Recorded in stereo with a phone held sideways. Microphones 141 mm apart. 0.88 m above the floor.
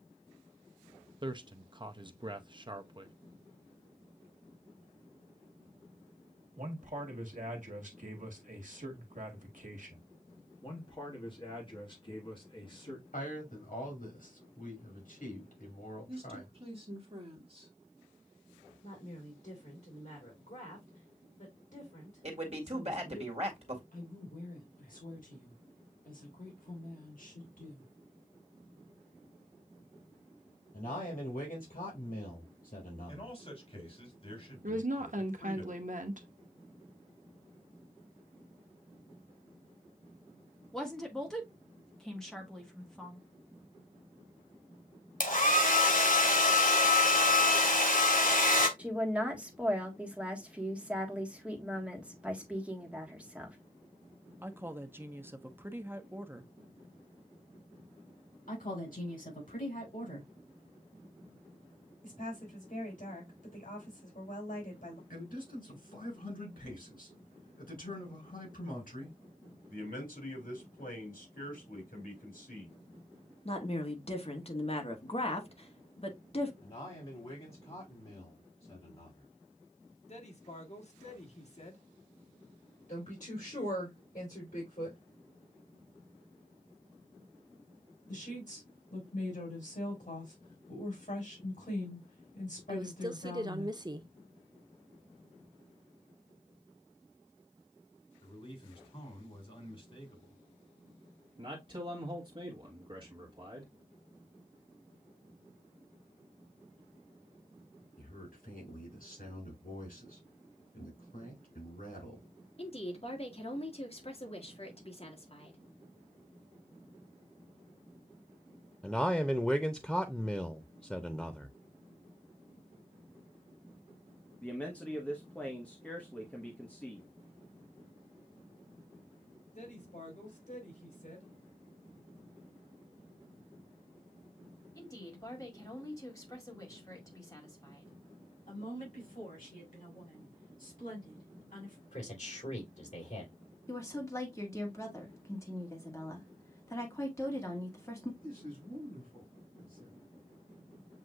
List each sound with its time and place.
1.2 s a man speaking: 35° right (ahead or behind), 0.5 m
6.6 s a man speaking: 65° right (ahead or behind), 1.5 m
10.6 s a man speaking: 35° left (ahead or behind), 1.2 m
13.1 s a man speaking: 70° left (ahead or behind), 2.5 m
16.1 s a woman speaking: 40° right (ahead or behind), 1.7 m
18.8 s a woman speaking: 65° left (ahead or behind), 2.5 m
22.2 s a man speaking: 50° right (ahead or behind), 1.8 m
23.9 s a woman speaking: 75° left (ahead or behind), 1.4 m
30.7 s a man speaking: 80° left, 4.5 m
33.1 s a man speaking: 40° left (ahead or behind), 2.5 m
34.6 s a woman speaking: 65° right (ahead or behind), 0.9 m
40.7 s a woman speaking: 5° left (ahead or behind), 1.1 m
45.2 s a hair dryer: 70° left (ahead or behind), 0.9 m
48.8 s a woman speaking: 10° right (ahead or behind), 1.4 m
54.4 s a woman speaking: 15° right (ahead or behind), 0.6 m
58.5 s a woman speaking: 70° left (ahead or behind), 5 m
62.0 s a woman speaking: 65° left (ahead or behind), 4.5 m
65.1 s a man speaking: 80° left, 4.5 m
69.7 s a man speaking: 75° left (ahead or behind), 2.5 m
73.5 s a woman speaking: 45° left (ahead or behind), 1.1 m
76.6 s a man speaking: 40° left (ahead or behind), 2.5 m
80.1 s a man speaking: 50° left (ahead or behind), 1.7 m
82.9 s a woman speaking: 60° left (ahead or behind), 3 m
88.1 s a woman speaking: 65° left (ahead or behind), 5 m
92.7 s a woman speaking: 30° right (ahead or behind), 0.6 m
98.2 s a man speaking: 40° left (ahead or behind), 2.5 m
101.4 s a man speaking: 35° right (ahead or behind), 1.5 m
108.0 s a man speaking: 75° left (ahead or behind), 4 m
112.6 s a woman speaking: 45° left (ahead or behind), 1.6 m
118.8 s a man speaking: centre (ahead or behind), 0.5 m
124.4 s a man speaking: 10° left (ahead or behind), 0.8 m
129.6 s a man speaking: 55° left (ahead or behind), 4 m
134.8 s a woman speaking: 25° left (ahead or behind), 2 m
138.5 s a woman speaking: 75° left (ahead or behind), 4.5 m
141.9 s a man speaking: 55° left (ahead or behind), 3 m
143.7 s a woman speaking: 20° left (ahead or behind), 1.7 m
148.2 s a man speaking: 75° left (ahead or behind), 5.5 m